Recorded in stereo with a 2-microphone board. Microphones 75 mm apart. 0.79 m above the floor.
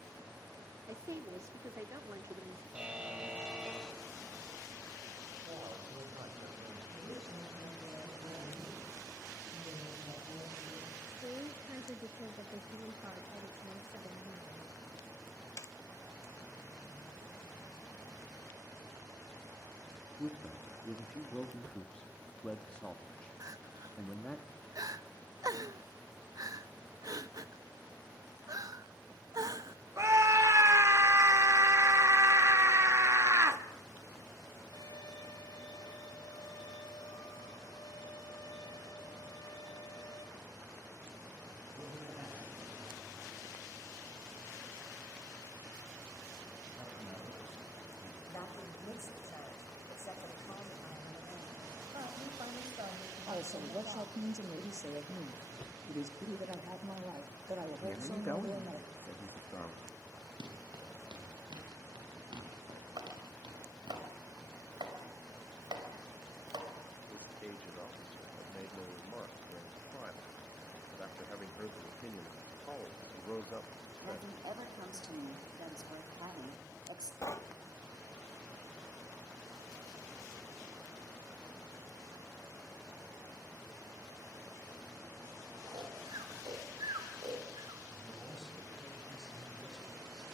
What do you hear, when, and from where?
0.9 s a woman speaking: 40° right (ahead or behind), 1.5 m
2.7 s a buzzer: 15° right (ahead or behind), 5 m
5.5 s a woman speaking: 70° right (ahead or behind), 4.5 m
6.9 s a woman speaking: 45° right (ahead or behind), 8.5 m
11.1 s a woman speaking: 35° right (ahead or behind), 0.8 m
15.6 s a snare drum: 45° left (ahead or behind), 1.2 m
20.2 s a man speaking: 10° left (ahead or behind), 1.2 m
23.4 s crying: 50° right (ahead or behind), 0.5 m
30.0 s a scream: 40° right (ahead or behind), 1.3 m
34.7 s a violin: 75° left (ahead or behind), 3.5 m
41.7 s a man speaking: 20° right (ahead or behind), 9 m
46.8 s a man speaking: 20° right (ahead or behind), 5.5 m
48.3 s a woman speaking: 40° left (ahead or behind), 3.5 m
51.9 s a woman speaking: 70° right (ahead or behind), 3.5 m
53.3 s a woman speaking: 40° right (ahead or behind), 1.6 m
57.8 s a man speaking: 35° left (ahead or behind), 1.3 m
60.4 s running footsteps: 85° right, 8.5 m; by 64.0 s 80° right, 13 m
63.0 s chopping: 75° right (ahead or behind), 4.5 m
67.1 s a man speaking: 20° left (ahead or behind), 1.2 m
74.0 s a woman speaking: 60° right (ahead or behind), 2 m
77.2 s knocking: 45° left (ahead or behind), 0.5 m
85.7 s snoring: 65° right (ahead or behind), 3 m
87.9 s a man speaking: 5° left (ahead or behind), 7 m